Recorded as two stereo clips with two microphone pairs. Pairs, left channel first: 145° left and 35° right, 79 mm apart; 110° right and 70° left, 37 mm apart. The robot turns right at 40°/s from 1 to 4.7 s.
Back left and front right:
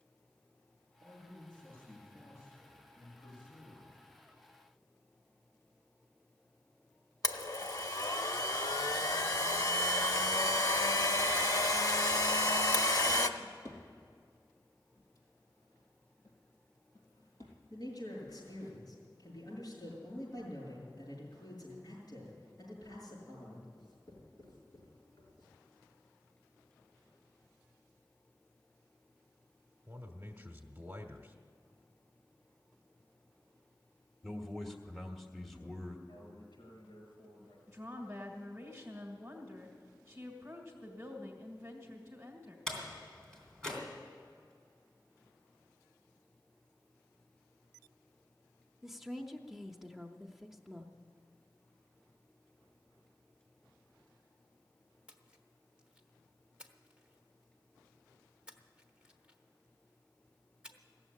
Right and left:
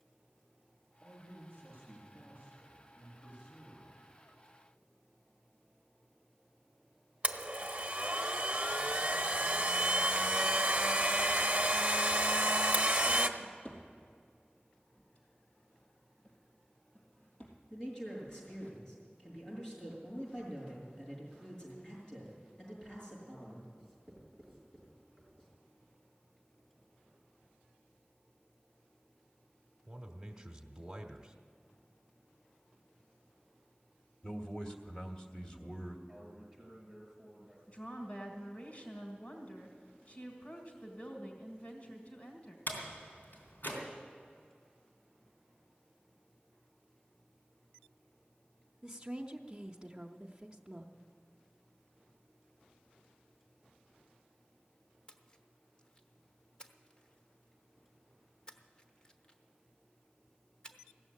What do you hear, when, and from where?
1.0 s a man speaking: 40° left, 7 m; by 4.1 s 165° left, 7 m
7.2 s a blender: 115° left, 0.8 m
13.4 s a drawer: 175° right, 3.5 m
17.7 s a man speaking: 175° left, 6.5 m
23.8 s writing: 170° left, 5 m
29.9 s a man speaking: straight ahead, 1.1 m
34.2 s a man speaking: 135° right, 1.4 m
36.1 s a man speaking: 150° left, 5.5 m
37.7 s a woman speaking: 100° right, 1.6 m
42.7 s a door slam: 135° right, 3 m
48.8 s a woman speaking: 45° left, 0.8 m
55.1 s a splash: 100° right, 1.0 m